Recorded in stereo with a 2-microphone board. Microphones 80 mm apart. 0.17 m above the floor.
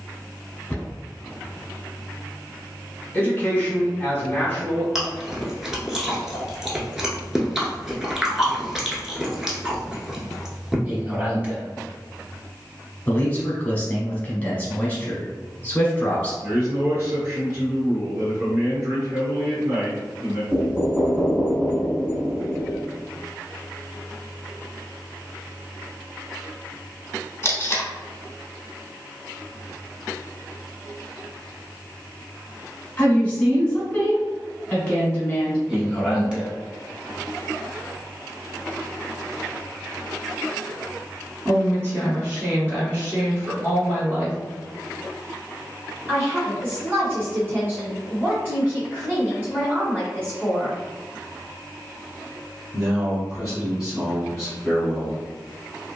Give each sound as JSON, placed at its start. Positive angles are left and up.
{"t": 0.7, "sound": "a cupboard door", "side_deg": 20, "distance_m": 1.0}
{"t": 3.1, "sound": "a man speaking", "side_deg": 20, "distance_m": 1.6}
{"t": 5.0, "sound": "chewing", "side_deg": -5, "distance_m": 0.7}
{"t": 10.8, "sound": "a man speaking", "side_deg": -20, "distance_m": 1.2}
{"t": 13.1, "sound": "a man speaking", "side_deg": 20, "distance_m": 1.1}
{"t": 16.4, "sound": "a man speaking", "side_deg": -30, "distance_m": 1.6}
{"t": 20.5, "sound": "knocking", "side_deg": -20, "distance_m": 0.8}
{"t": 27.4, "sound": "tape being pulled", "side_deg": 35, "distance_m": 0.7}
{"t": 33.0, "sound": "a woman speaking", "side_deg": 15, "distance_m": 1.2}
{"t": 35.7, "sound": "a man speaking", "side_deg": -15, "distance_m": 1.3}
{"t": 41.5, "sound": "a woman speaking", "side_deg": -30, "distance_m": 1.8}
{"t": 46.1, "sound": "a woman speaking", "side_deg": -25, "distance_m": 1.7}
{"t": 52.7, "sound": "a man speaking", "side_deg": -5, "distance_m": 1.1}